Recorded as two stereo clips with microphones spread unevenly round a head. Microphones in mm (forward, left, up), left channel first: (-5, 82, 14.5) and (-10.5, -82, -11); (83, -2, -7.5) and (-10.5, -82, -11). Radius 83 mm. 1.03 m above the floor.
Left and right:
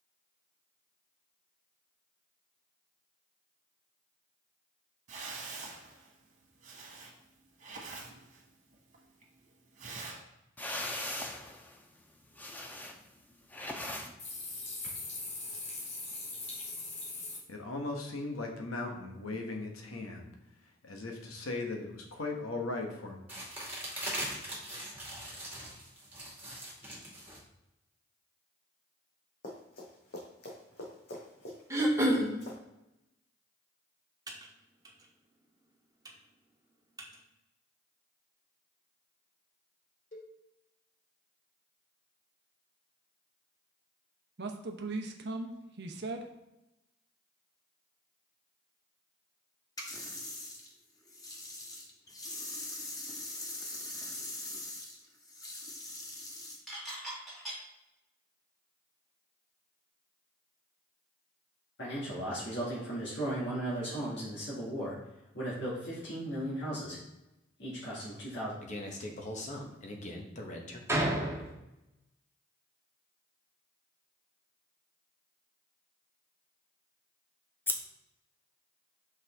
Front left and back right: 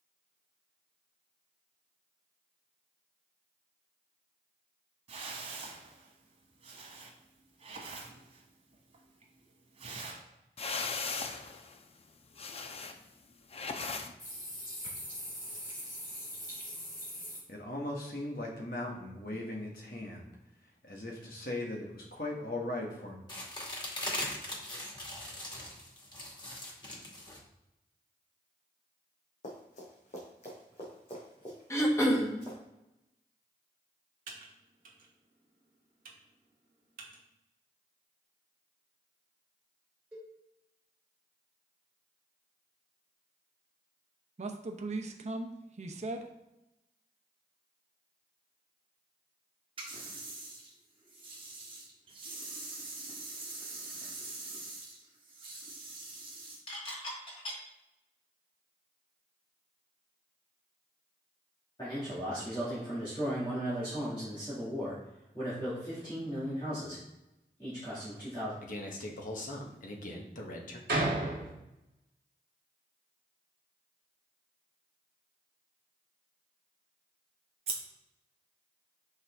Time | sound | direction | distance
5.1 | a whoosh | 135° right | 1.3 m
10.6 | a whoosh | 15° left | 0.6 m
14.2 | a running tap | 110° left | 2.5 m
17.5 | a man speaking | 75° left | 1.2 m
23.3 | a crack | 15° right | 2 m
29.4 | running footsteps | 60° left | 2.5 m
31.7 | throat clearing | 25° right | 1.3 m
34.3 | typing on a keyboard | 165° right | 1.2 m
40.1 | a cowbell | 135° left | 3 m
44.4 | a man speaking | 110° right | 0.8 m
49.8 | a running tap | 155° left | 1.2 m
56.7 | dishes clattering | straight ahead | 2 m
61.8 | a man speaking | 110° left | 2.5 m
68.6 | a man speaking | 35° left | 1.3 m
70.9 | a door slam | 170° right | 1.3 m
77.7 | scissors | 170° left | 0.7 m